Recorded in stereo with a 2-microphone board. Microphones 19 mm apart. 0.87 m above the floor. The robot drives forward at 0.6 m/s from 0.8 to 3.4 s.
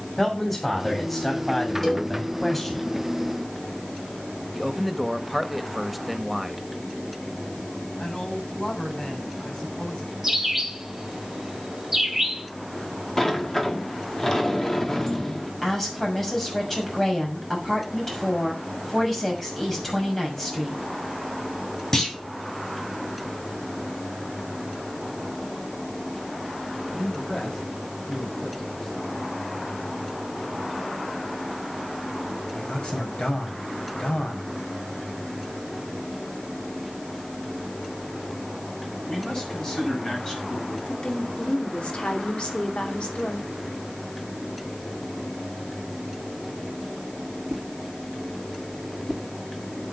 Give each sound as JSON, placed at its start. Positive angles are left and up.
{"t": 0.2, "sound": "a man speaking", "side_deg": 10, "distance_m": 3.5}
{"t": 1.8, "sound": "a cowbell", "side_deg": 20, "distance_m": 7.0}
{"t": 4.5, "sound": "a man speaking", "side_deg": -5, "distance_m": 1.5}
{"t": 8.0, "sound": "a woman speaking", "side_deg": 55, "distance_m": 7.0}
{"t": 10.2, "sound": "a bird", "side_deg": -10, "distance_m": 3.0}
{"t": 13.2, "sound": "a sliding door", "side_deg": 25, "distance_m": 2.0}
{"t": 15.6, "sound": "a woman speaking", "side_deg": 15, "distance_m": 6.0}
{"t": 21.9, "sound": "a clunk", "side_deg": 25, "distance_m": 5.0}
{"t": 26.9, "sound": "a man speaking", "side_deg": 30, "distance_m": 5.5}
{"t": 32.5, "sound": "a man speaking", "side_deg": 75, "distance_m": 5.5}
{"t": 39.1, "sound": "a man speaking", "side_deg": 45, "distance_m": 7.5}
{"t": 40.9, "sound": "a woman speaking", "side_deg": 70, "distance_m": 3.0}
{"t": 47.5, "sound": "a whoosh", "side_deg": -5, "distance_m": 1.8}